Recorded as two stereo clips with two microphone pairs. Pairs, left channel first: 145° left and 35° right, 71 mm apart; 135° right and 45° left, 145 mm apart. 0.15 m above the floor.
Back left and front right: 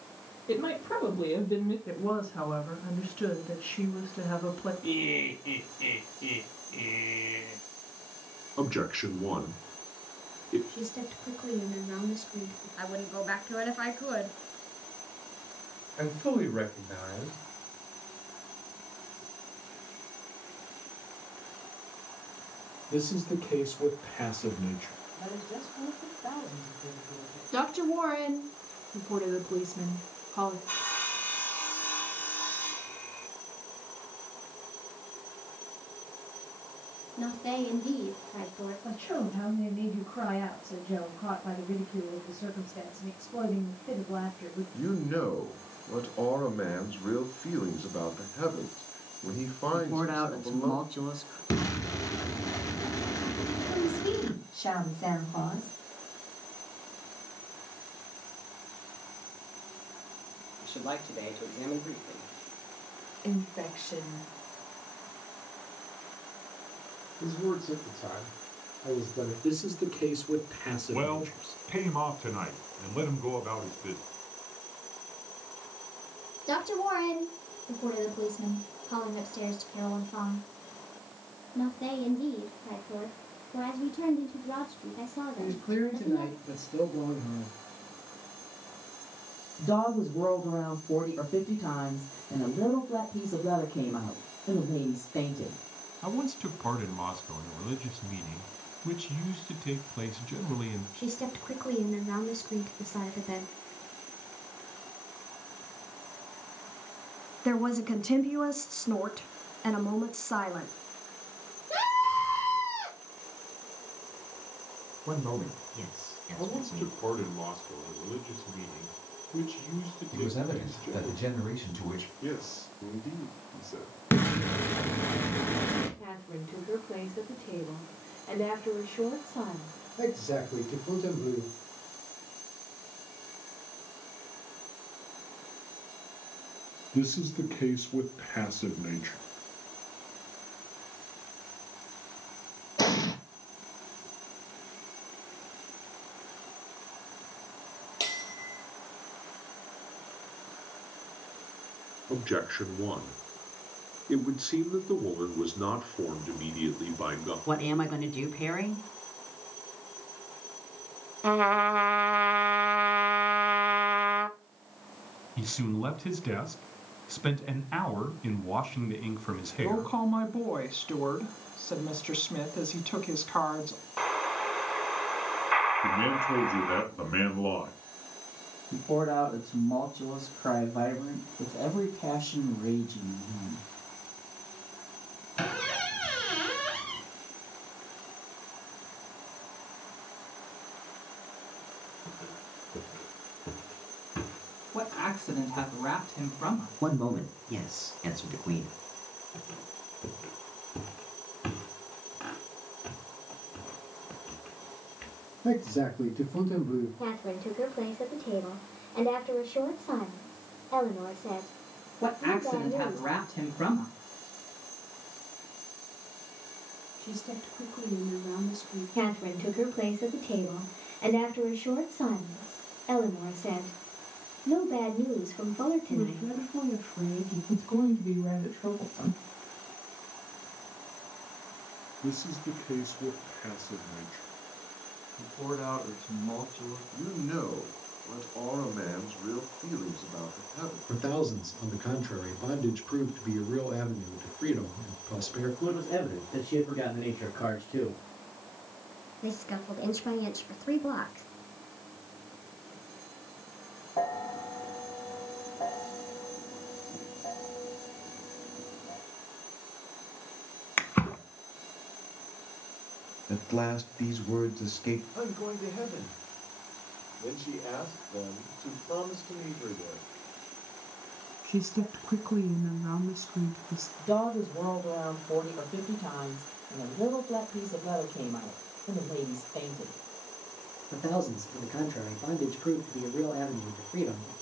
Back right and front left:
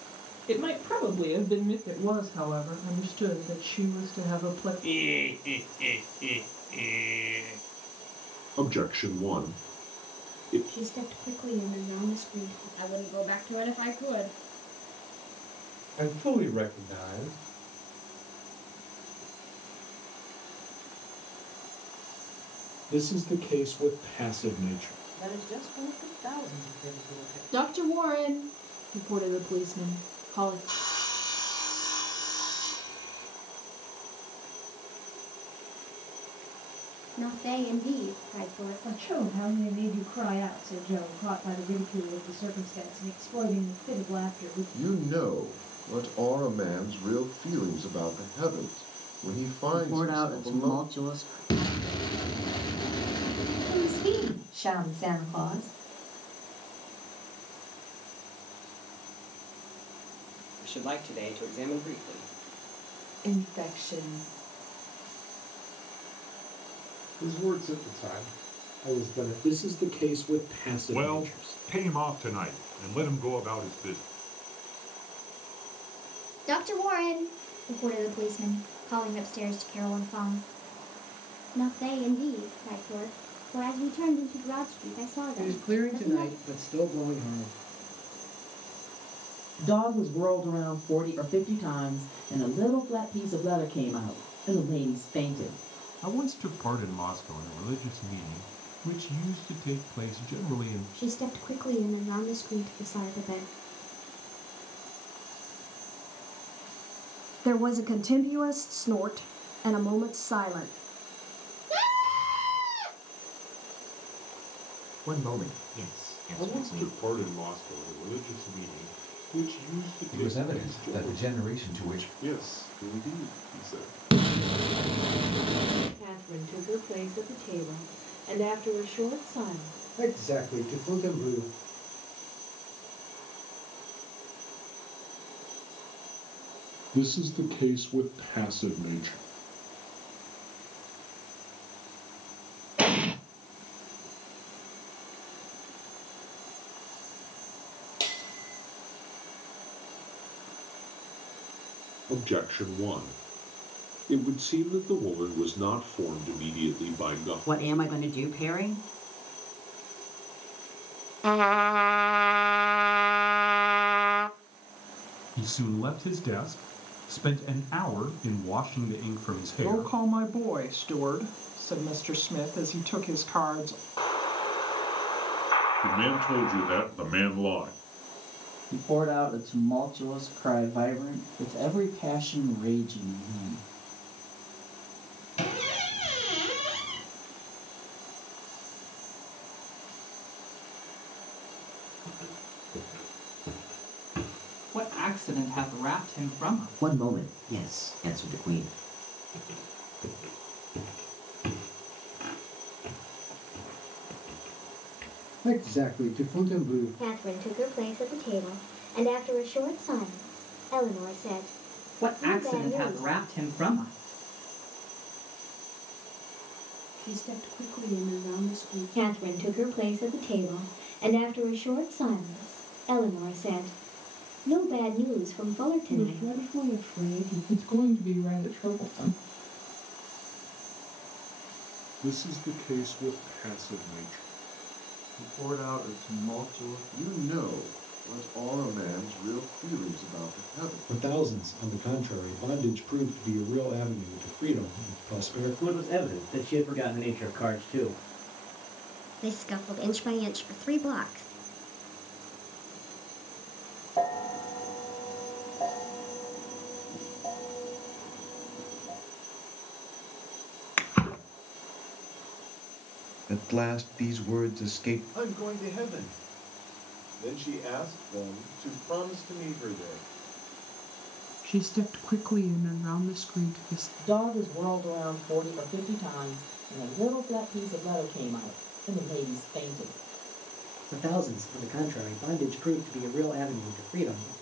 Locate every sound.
0.5 s a woman speaking: 130° left, 4 m; by 1.8 s 100° left, 4.5 m
1.9 s a woman speaking: 85° left, 2 m
4.8 s laughter: 140° left, 3 m
8.6 s a man speaking: 45° left, 2.0 m
10.7 s a woman speaking: 45° left, 2 m
12.8 s a woman speaking: 145° right, 1.6 m
16.0 s a man speaking: 65° left, 3 m
22.9 s a man speaking: 80° left, 4.5 m
25.2 s a woman speaking: 135° left, 5.5 m
27.5 s a woman speaking: 40° left, 1.2 m
30.7 s sawing: 175° right, 1.0 m
37.2 s a woman speaking: 160° left, 3.5 m
38.8 s a woman speaking: 70° left, 3.5 m
44.7 s a man speaking: 85° left, 2.0 m
49.7 s a man speaking: 35° left, 1.3 m
51.5 s an explosion: 170° left, 1.4 m
53.7 s a woman speaking: 135° left, 5.5 m
60.6 s a man speaking: 140° left, 4 m
63.2 s a woman speaking: 75° left, 3.5 m
67.2 s a man speaking: 155° left, 3 m
69.4 s a man speaking: 35° left, 2.0 m
70.9 s a man speaking: 15° right, 1.1 m
76.5 s a woman speaking: 140° left, 2.5 m
81.5 s a woman speaking: 140° left, 4 m
85.4 s a man speaking: 125° left, 3 m
89.6 s a woman speaking: 150° left, 2 m
96.0 s a man speaking: 120° right, 1.4 m
100.9 s a woman speaking: 155° right, 1.2 m
107.5 s a woman speaking: 70° left, 1.1 m
111.7 s a scream: 85° left, 4.5 m
115.1 s a man speaking: 5° right, 1.4 m
116.4 s a man speaking: 165° left, 3 m
120.1 s a man speaking: 165° left, 3.5 m
122.2 s a man speaking: 165° left, 3.5 m
124.1 s an explosion: 90° left, 1.5 m
126.0 s a woman speaking: 85° left, 3.5 m
130.0 s a man speaking: 155° left, 4 m
136.9 s a man speaking: 95° left, 2 m
142.8 s an explosion: 125° left, 0.7 m
148.0 s a bell: 165° left, 2.5 m
152.1 s a man speaking: 35° left, 1.7 m
157.5 s a woman speaking: straight behind, 1.3 m
161.2 s a trumpet: 25° right, 0.5 m
165.4 s a man speaking: 135° right, 1.3 m
169.6 s a woman speaking: 95° left, 1.3 m
174.0 s an explosion: 130° right, 0.9 m
175.8 s a man speaking: 120° left, 1.9 m
178.7 s a man speaking: 110° left, 4.5 m
185.4 s a squeak: 155° right, 1.4 m
192.1 s a squeak: 115° left, 4 m
194.7 s a man speaking: 145° left, 4.5 m
196.8 s a man speaking: 45° left, 1.3 m
199.3 s a squeak: 55° left, 1.9 m
205.4 s a man speaking: 95° left, 4 m
207.0 s a woman speaking: 135° left, 5 m
212.0 s a man speaking: 115° left, 3 m
217.0 s a woman speaking: 155° left, 3.5 m
218.9 s a woman speaking: 90° left, 4 m
225.9 s a woman speaking: 70° left, 1.9 m
227.5 s a woman speaking: 175° right, 3.5 m
232.0 s a man speaking: 110° left, 1.9 m
235.2 s a man speaking: straight behind, 1.8 m
236.9 s a man speaking: 55° left, 1.7 m
240.9 s a man speaking: 60° left, 2.5 m
245.6 s a man speaking: 150° left, 2.5 m
249.2 s a woman speaking: 135° left, 1.7 m
254.0 s a bell: 165° left, 0.7 m
260.8 s a splash: 155° left, 0.8 m
263.3 s a man speaking: 135° left, 2.5 m
265.1 s a man speaking: 130° left, 5 m
271.4 s a woman speaking: 30° right, 1.4 m
274.0 s a woman speaking: 105° left, 4.5 m
280.9 s a man speaking: 120° left, 3 m